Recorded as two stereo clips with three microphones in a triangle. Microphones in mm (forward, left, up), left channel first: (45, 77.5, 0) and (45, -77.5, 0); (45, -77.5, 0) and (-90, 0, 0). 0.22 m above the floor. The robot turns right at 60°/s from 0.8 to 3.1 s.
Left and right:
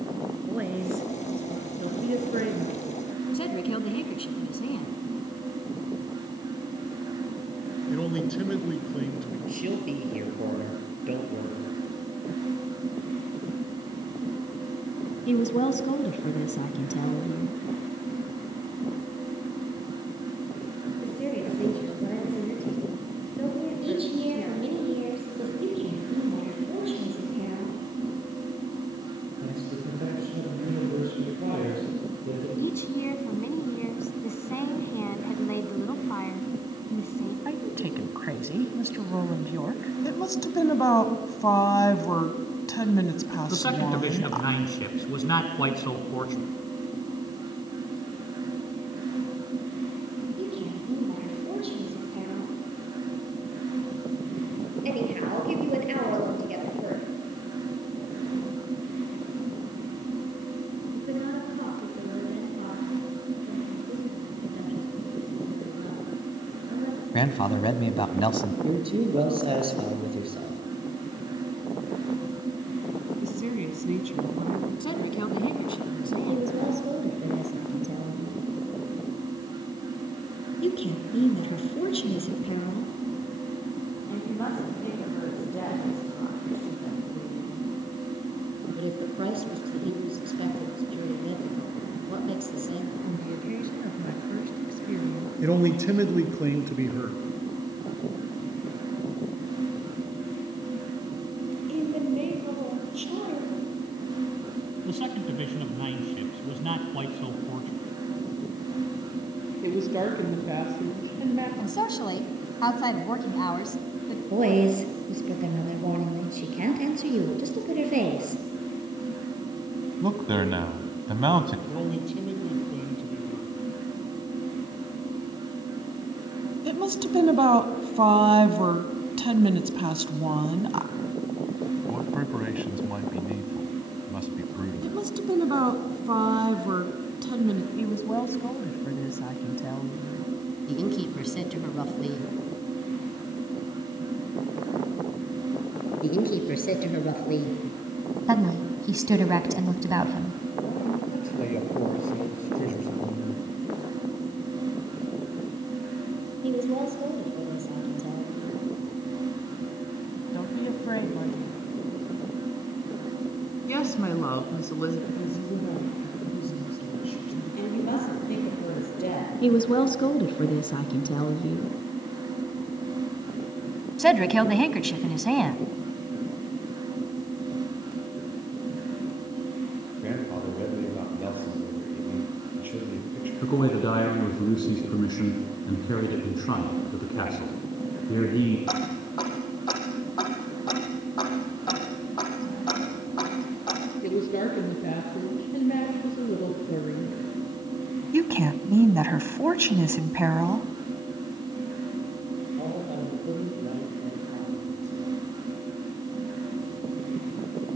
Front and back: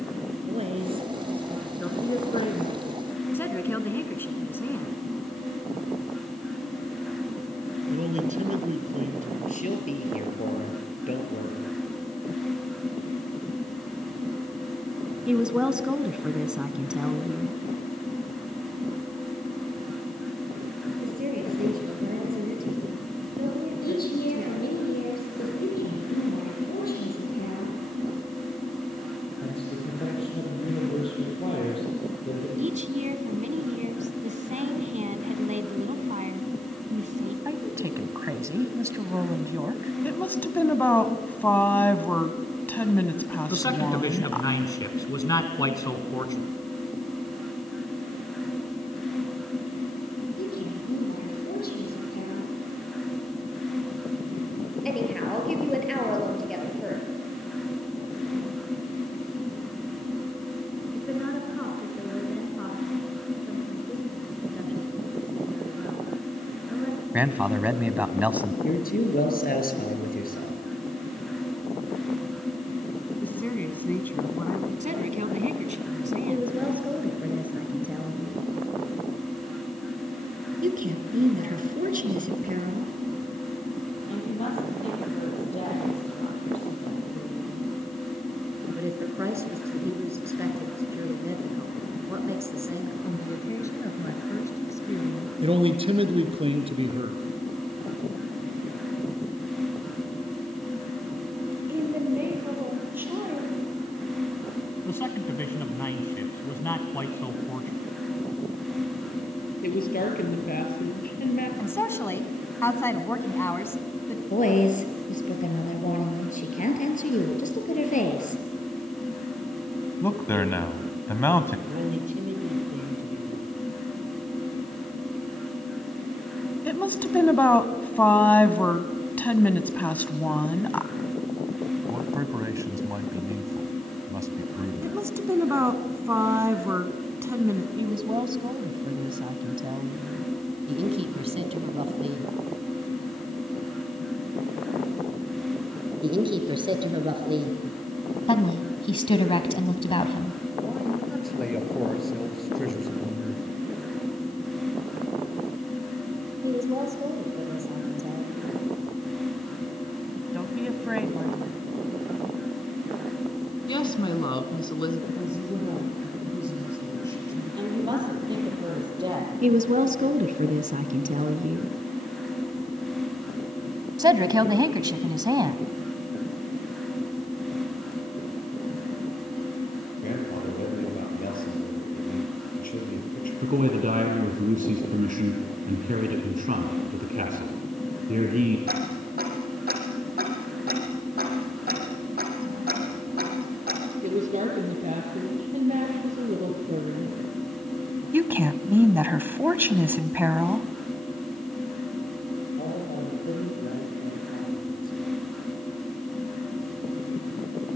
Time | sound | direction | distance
0.5 | a woman speaking | 165° right | 3 m
1.8 | a woman speaking | 115° right | 3.5 m
3.3 | a woman speaking | 45° left | 2.5 m
7.9 | a man speaking | 175° left | 3 m
9.5 | a man speaking | 65° right | 5 m
15.3 | a woman speaking | 65° left | 1.6 m
21.0 | a woman speaking | 170° left | 5 m
23.8 | a woman speaking | 40° right | 7.5 m
25.6 | a woman speaking | 45° right | 8 m
29.4 | a man speaking | 85° right | 7 m
32.6 | a woman speaking | 160° left | 1.7 m
37.5 | a woman speaking | 150° right | 1.3 m
40.0 | a woman speaking | 40° left | 1.6 m
43.5 | a man speaking | 30° left | 2.5 m
50.4 | a woman speaking | 40° right | 8.5 m
54.9 | a woman speaking | 115° right | 6 m
60.9 | a woman speaking | 110° right | 3.5 m
67.1 | a man speaking | 80° left | 1.2 m
68.6 | a man speaking | 40° right | 5 m
73.2 | a woman speaking | 105° right | 1.7 m
74.8 | a woman speaking | 135° left | 1.9 m
76.3 | a woman speaking | 130° right | 3.5 m
80.6 | a woman speaking | 135° left | 3 m
84.1 | a woman speaking | 15° left | 7 m
88.8 | a woman speaking | 140° right | 3.5 m
93.0 | a woman speaking | 100° right | 3 m
95.4 | a man speaking | 160° right | 3 m
101.7 | a woman speaking | 135° right | 7 m
104.8 | a man speaking | 100° right | 1.4 m
109.6 | a woman speaking | 20° right | 4.5 m
111.6 | a woman speaking | 40° left | 2.0 m
114.3 | a woman speaking | 60° right | 3.5 m
120.0 | a man speaking | 90° right | 1.6 m
121.7 | a man speaking | 175° right | 6.5 m
126.7 | a woman speaking | 105° right | 1.6 m
131.9 | a man speaking | 160° right | 1.3 m
134.8 | a woman speaking | 140° right | 1.6 m
137.8 | a woman speaking | 150° left | 1.5 m
140.7 | a woman speaking | straight behind | 2 m
146.0 | a woman speaking | 95° left | 4.5 m
148.3 | a woman speaking | 40° right | 1.5 m
150.6 | a man speaking | 60° left | 4.5 m
156.4 | a woman speaking | 140° right | 5.5 m
160.3 | a woman speaking | 65° left | 1.2 m
163.7 | a woman speaking | 20° left | 2.5 m
165.2 | a woman speaking | 40° left | 5.5 m
167.6 | a woman speaking | 90° left | 5.5 m
169.4 | a woman speaking | 140° left | 1.8 m
174.0 | a woman speaking | straight behind | 1.5 m
180.0 | a man speaking | 15° right | 6.5 m
183.4 | a man speaking | 145° left | 2.5 m
188.7 | ticking | 150° left | 5 m
194.0 | a woman speaking | 110° left | 4 m
198.1 | a woman speaking | 145° right | 1.2 m
202.6 | a man speaking | 50° right | 7.5 m